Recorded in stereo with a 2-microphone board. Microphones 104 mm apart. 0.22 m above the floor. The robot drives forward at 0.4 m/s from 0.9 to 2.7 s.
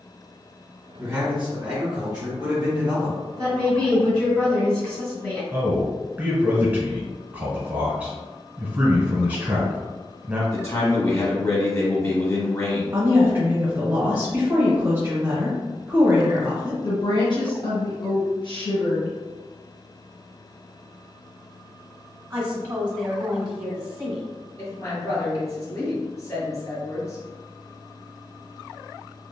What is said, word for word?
perhaps agriculture would have been developed. But maybe would your brother successfully. Oh, be a brother to me, called the fox, and free me from this trap. Now, the time that we have it ready, they will be within range. On the afternoon of the loss, before you closed your letter, who were in your office? The branches of the oak shivered. I suppose they are going to hear the singing. If my brother gets his leave, said Miss Edwards.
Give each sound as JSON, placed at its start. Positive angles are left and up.
{"t": 1.0, "sound": "a man speaking", "side_deg": -15, "distance_m": 1.1}
{"t": 3.4, "sound": "a woman speaking", "side_deg": 5, "distance_m": 2.0}
{"t": 5.5, "sound": "a man speaking", "side_deg": -15, "distance_m": 1.2}
{"t": 10.5, "sound": "a man speaking", "side_deg": 30, "distance_m": 1.0}
{"t": 12.9, "sound": "a woman speaking", "side_deg": -20, "distance_m": 1.2}
{"t": 16.8, "sound": "a woman speaking", "side_deg": 45, "distance_m": 1.6}
{"t": 22.3, "sound": "a woman speaking", "side_deg": -20, "distance_m": 1.0}
{"t": 24.6, "sound": "a woman speaking", "side_deg": 30, "distance_m": 1.5}